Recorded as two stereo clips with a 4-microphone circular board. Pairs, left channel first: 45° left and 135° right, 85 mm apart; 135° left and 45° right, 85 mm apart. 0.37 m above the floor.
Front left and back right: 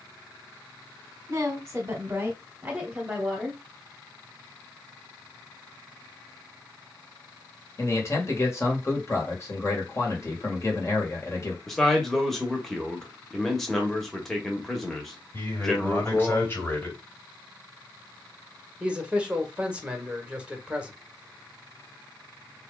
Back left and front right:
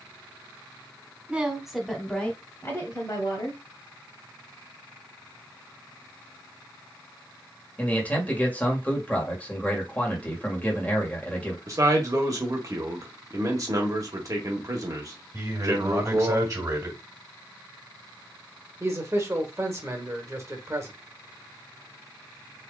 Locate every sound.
1.3 s a woman speaking: 115° right, 1.1 m; by 3.6 s 145° left, 1.3 m
7.8 s a man speaking: 70° left, 1.4 m
11.7 s a man speaking: 40° right, 1.1 m
15.3 s a man speaking: 10° right, 2 m
18.8 s a man speaking: 70° right, 1.2 m